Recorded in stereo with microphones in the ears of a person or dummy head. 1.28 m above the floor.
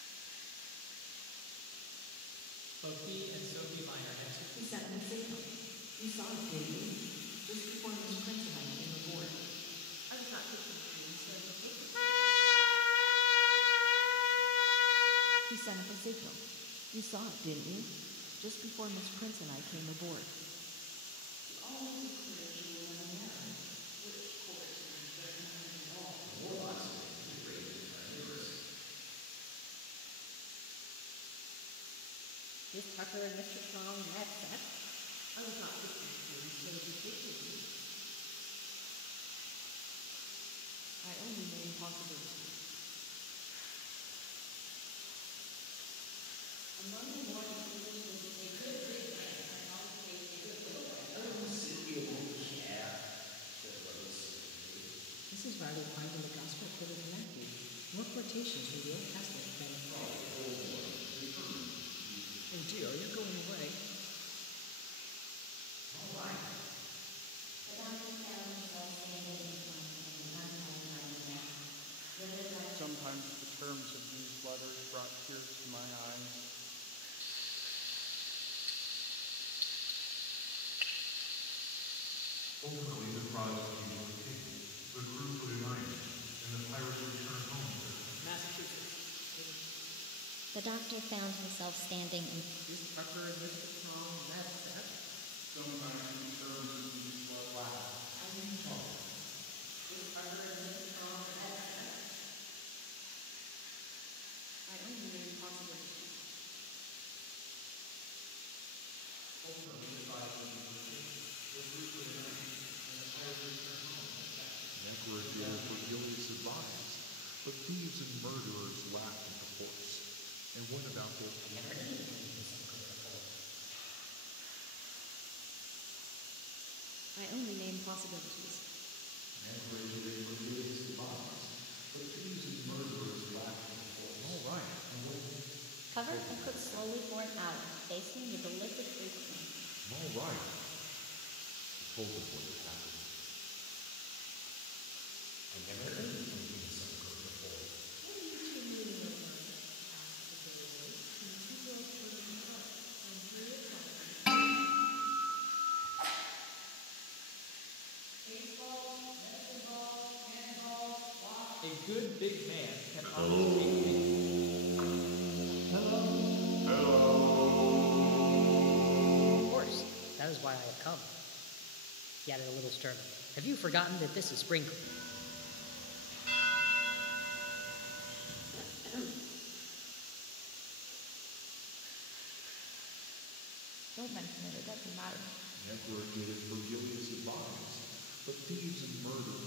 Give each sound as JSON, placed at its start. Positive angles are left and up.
{"t": 2.8, "sound": "a man speaking", "side_deg": -70, "distance_m": 1.8}
{"t": 4.5, "sound": "a woman speaking", "side_deg": 10, "distance_m": 3.5}
{"t": 10.1, "sound": "a woman speaking", "side_deg": -70, "distance_m": 1.8}
{"t": 11.9, "sound": "a trumpet", "side_deg": 65, "distance_m": 0.5}
{"t": 15.5, "sound": "a woman speaking", "side_deg": -25, "distance_m": 0.5}
{"t": 21.5, "sound": "a woman speaking", "side_deg": 15, "distance_m": 3.0}
{"t": 26.2, "sound": "a man speaking", "side_deg": -50, "distance_m": 4.0}
{"t": 32.7, "sound": "a woman speaking", "side_deg": 40, "distance_m": 0.7}
{"t": 35.4, "sound": "a woman speaking", "side_deg": -50, "distance_m": 1.3}
{"t": 41.0, "sound": "a woman speaking", "side_deg": 0, "distance_m": 0.9}
{"t": 46.8, "sound": "a woman speaking", "side_deg": 0, "distance_m": 4.5}
{"t": 48.4, "sound": "a woman speaking", "side_deg": -35, "distance_m": 4.5}
{"t": 51.1, "sound": "a man speaking", "side_deg": -35, "distance_m": 4.0}
{"t": 55.3, "sound": "a man speaking", "side_deg": 60, "distance_m": 1.2}
{"t": 59.9, "sound": "a man speaking", "side_deg": -35, "distance_m": 4.0}
{"t": 62.5, "sound": "a man speaking", "side_deg": 50, "distance_m": 0.7}
{"t": 65.9, "sound": "a man speaking", "side_deg": -15, "distance_m": 4.5}
{"t": 67.7, "sound": "a woman speaking", "side_deg": -20, "distance_m": 4.5}
{"t": 72.7, "sound": "a man speaking", "side_deg": -25, "distance_m": 0.7}
{"t": 77.2, "sound": "frying", "side_deg": -15, "distance_m": 1.5}
{"t": 82.6, "sound": "a man speaking", "side_deg": -5, "distance_m": 5.0}
{"t": 88.2, "sound": "a woman speaking", "side_deg": 50, "distance_m": 1.6}
{"t": 90.5, "sound": "a woman speaking", "side_deg": -30, "distance_m": 0.6}
{"t": 92.7, "sound": "a woman speaking", "side_deg": -65, "distance_m": 1.1}
{"t": 95.5, "sound": "a man speaking", "side_deg": -55, "distance_m": 3.0}
{"t": 97.5, "sound": "a man speaking", "side_deg": -20, "distance_m": 3.5}
{"t": 99.9, "sound": "a woman speaking", "side_deg": -55, "distance_m": 4.0}
{"t": 104.7, "sound": "a woman speaking", "side_deg": -20, "distance_m": 1.9}
{"t": 109.4, "sound": "a man speaking", "side_deg": -40, "distance_m": 4.5}
{"t": 114.8, "sound": "a man speaking", "side_deg": -70, "distance_m": 0.9}
{"t": 121.4, "sound": "a woman speaking", "side_deg": 0, "distance_m": 2.5}
{"t": 127.2, "sound": "a woman speaking", "side_deg": -35, "distance_m": 0.5}
{"t": 129.3, "sound": "a man speaking", "side_deg": -85, "distance_m": 4.0}
{"t": 134.2, "sound": "a man speaking", "side_deg": -40, "distance_m": 0.7}
{"t": 135.9, "sound": "a woman speaking", "side_deg": -25, "distance_m": 1.0}
{"t": 139.8, "sound": "a man speaking", "side_deg": -25, "distance_m": 0.9}
{"t": 145.5, "sound": "a woman speaking", "side_deg": 45, "distance_m": 1.8}
{"t": 148.0, "sound": "a woman speaking", "side_deg": -75, "distance_m": 2.0}
{"t": 154.3, "sound": "a guitar", "side_deg": -5, "distance_m": 2.5}
{"t": 155.8, "sound": "a crack", "side_deg": -35, "distance_m": 1.1}
{"t": 158.2, "sound": "a woman speaking", "side_deg": -45, "distance_m": 6.0}
{"t": 161.6, "sound": "a woman speaking", "side_deg": 30, "distance_m": 1.2}
{"t": 163.0, "sound": "singing", "side_deg": -85, "distance_m": 0.9}
{"t": 169.5, "sound": "a man speaking", "side_deg": 55, "distance_m": 0.6}
{"t": 174.8, "sound": "a bell", "side_deg": -35, "distance_m": 1.6}
{"t": 178.5, "sound": "a cough", "side_deg": 0, "distance_m": 0.7}
{"t": 184.0, "sound": "a woman speaking", "side_deg": 10, "distance_m": 0.6}
{"t": 185.6, "sound": "a man speaking", "side_deg": -45, "distance_m": 1.5}